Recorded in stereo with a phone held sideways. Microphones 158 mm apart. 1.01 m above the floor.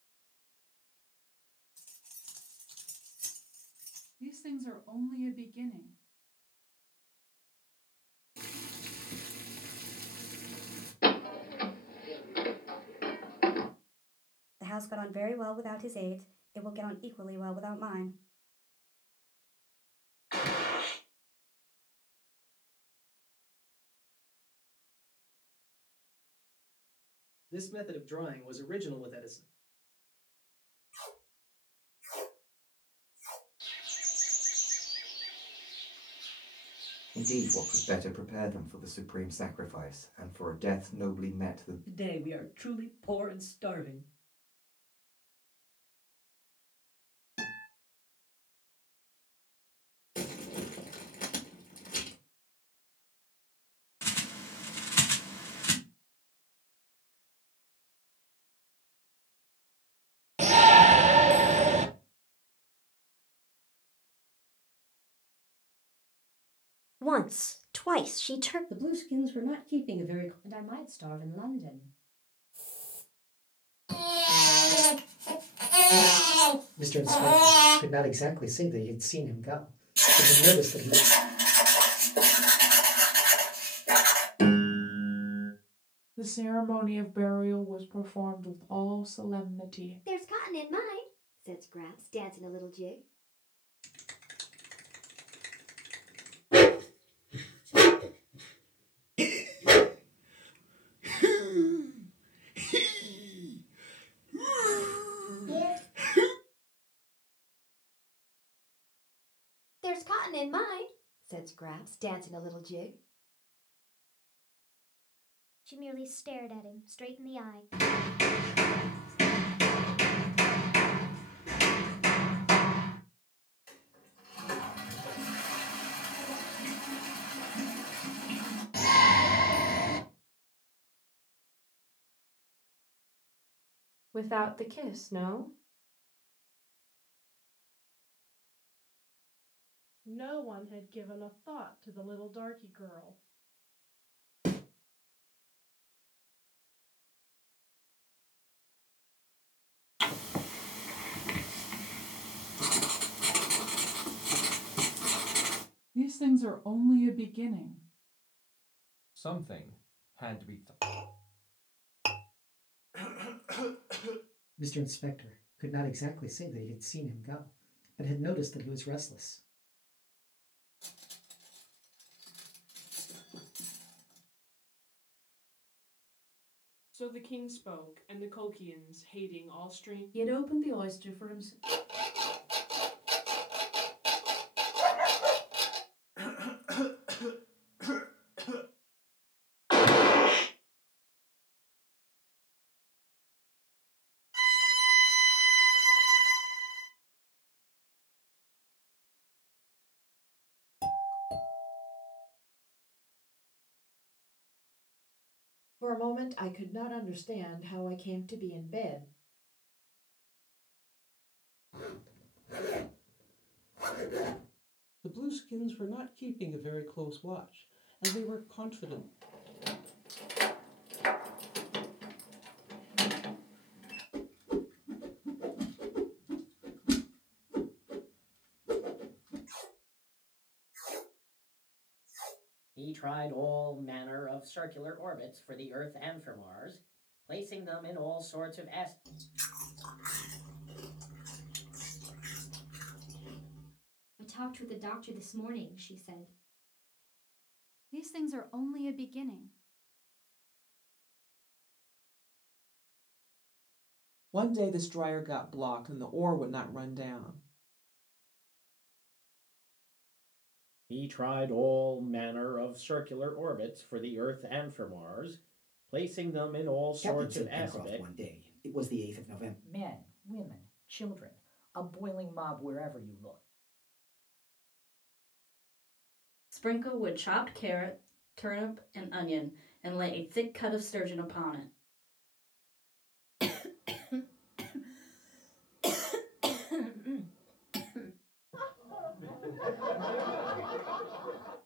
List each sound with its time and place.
1.8 s keys jangling: 15° left (ahead or behind), 1.2 m; by 4.1 s 85° right, 1.7 m
4.2 s a woman speaking: 65° right (ahead or behind), 1.1 m
8.4 s boiling: 70° right (ahead or behind), 0.9 m
11.0 s a door slam: 65° left (ahead or behind), 0.6 m
14.6 s a woman speaking: 20° right (ahead or behind), 0.7 m
20.3 s a gunshot: 70° left (ahead or behind), 1.8 m
27.5 s a man speaking: 40° left (ahead or behind), 1.9 m
30.9 s tape being pulled: 45° left (ahead or behind), 1.0 m
33.6 s a bird: 25° left (ahead or behind), 1.1 m
37.1 s a man speaking: 45° left (ahead or behind), 1.4 m
41.9 s a man speaking: 60° left (ahead or behind), 1.7 m
47.4 s a guitar: 75° left (ahead or behind), 1.4 m
50.1 s crumpling: 55° left (ahead or behind), 1.2 m
54.0 s a bird: 15° left (ahead or behind), 0.8 m
60.4 s a shout: 45° right (ahead or behind), 0.6 m
67.0 s a woman speaking: 5° left (ahead or behind), 0.6 m
68.7 s a woman speaking: 55° right (ahead or behind), 0.7 m
70.4 s a woman speaking: 55° right (ahead or behind), 1.2 m
72.5 s a hiss: 35° right (ahead or behind), 1.1 m
73.9 s a baby crying: 30° left (ahead or behind), 2.0 m
76.8 s a man speaking: 60° left (ahead or behind), 1.7 m
80.0 s writing: 75° right (ahead or behind), 0.8 m
84.4 s a piano: 50° left (ahead or behind), 0.9 m
86.2 s a woman speaking: 5° left (ahead or behind), 0.7 m
90.1 s a woman speaking: 55° left (ahead or behind), 0.6 m
93.8 s a finger snap: 65° left (ahead or behind), 1.6 m
96.5 s a dog barking: 30° left (ahead or behind), 1.8 m
99.2 s a gasp: 50° right (ahead or behind), 0.5 m
105.5 s a child speaking: 65° right (ahead or behind), 0.7 m
109.8 s a woman speaking: 25° left (ahead or behind), 0.8 m
115.7 s a woman speaking: 5° right (ahead or behind), 0.7 m
117.7 s hammering: 45° left (ahead or behind), 1.3 m
123.7 s a toilet flushing: 60° left (ahead or behind), 1.7 m
128.7 s a shout: 70° left (ahead or behind), 0.8 m
134.1 s a woman speaking: 20° right (ahead or behind), 0.9 m
140.1 s a woman speaking: 5° right (ahead or behind), 0.9 m
144.4 s a snare drum: 50° right (ahead or behind), 1.5 m
150.0 s writing: 5° right (ahead or behind), 0.9 m
155.9 s a woman speaking: 35° right (ahead or behind), 0.6 m
159.2 s a man speaking: 25° left (ahead or behind), 0.6 m
160.8 s a clink: 40° right (ahead or behind), 0.6 m
162.9 s a cough: 15° left (ahead or behind), 1.3 m
164.6 s a man speaking: 80° left, 0.9 m
170.8 s cutlery clinking: 35° left (ahead or behind), 1.0 m
176.9 s a woman speaking: 40° left (ahead or behind), 1.0 m
180.1 s a woman speaking: 65° left (ahead or behind), 1.5 m
181.6 s an alarm clock: 35° right (ahead or behind), 0.9 m
184.8 s a dog barking: 10° left (ahead or behind), 1.3 m
186.2 s a cough: 20° left (ahead or behind), 0.9 m
189.7 s a gunshot: 25° left (ahead or behind), 0.7 m
194.3 s a violin: 20° right (ahead or behind), 0.9 m
200.8 s a doorbell: 65° right (ahead or behind), 1.4 m
205.8 s a woman speaking: 55° left (ahead or behind), 0.9 m
211.7 s a zipper: 85° left, 0.8 m
215.0 s a woman speaking: 40° left (ahead or behind), 0.9 m
218.0 s a squeak: 5° left (ahead or behind), 1.5 m
224.1 s a whoosh: 25° left (ahead or behind), 2.0 m
229.5 s tape being pulled: 75° right (ahead or behind), 0.6 m
232.8 s a man speaking: 65° left (ahead or behind), 1.7 m
239.1 s chewing: 20° left (ahead or behind), 1.2 m
244.2 s a woman speaking: 55° left (ahead or behind), 1.5 m
247.9 s a woman speaking: centre (ahead or behind), 0.6 m
254.3 s a woman speaking: 25° right (ahead or behind), 0.7 m
260.9 s a man speaking: 50° right (ahead or behind), 0.5 m
267.0 s a man speaking: 55° right (ahead or behind), 1.0 m
269.6 s a man speaking: 10° left (ahead or behind), 0.9 m
276.5 s a woman speaking: 65° left (ahead or behind), 1.7 m
283.4 s a cough: centre (ahead or behind), 0.7 m
288.5 s laughter: 25° left (ahead or behind), 0.7 m